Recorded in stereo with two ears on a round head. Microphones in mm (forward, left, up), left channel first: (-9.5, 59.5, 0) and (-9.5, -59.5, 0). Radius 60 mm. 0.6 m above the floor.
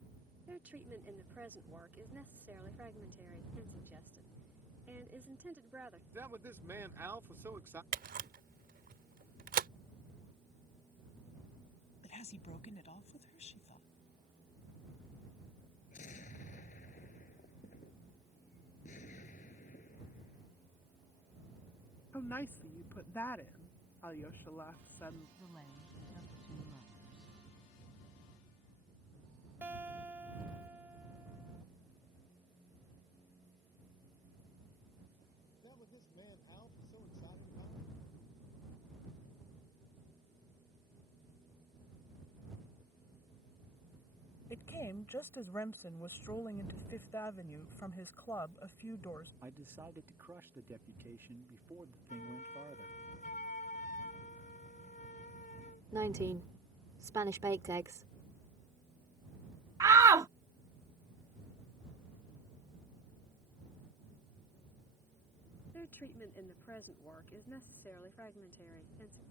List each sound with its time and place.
0.5 s a woman speaking: 15° right (ahead or behind)
6.1 s a man speaking: 15° right (ahead or behind)
7.9 s a camera shutter: 65° right (ahead or behind)
12.0 s a woman speaking: 50° left (ahead or behind)
15.9 s an explosion: 65° left (ahead or behind)
22.1 s a woman speaking: 15° left (ahead or behind)
25.4 s a woman speaking: 5° left (ahead or behind)
29.6 s a guitar: 10° right (ahead or behind)
35.6 s a man speaking: 35° left (ahead or behind)
44.5 s a woman speaking: 20° left (ahead or behind)
49.4 s a man speaking: 15° right (ahead or behind)
52.1 s a flute: 55° left (ahead or behind)
55.9 s a woman speaking: 25° right (ahead or behind)
59.8 s a shout: 25° right (ahead or behind)
65.7 s a woman speaking: 15° left (ahead or behind)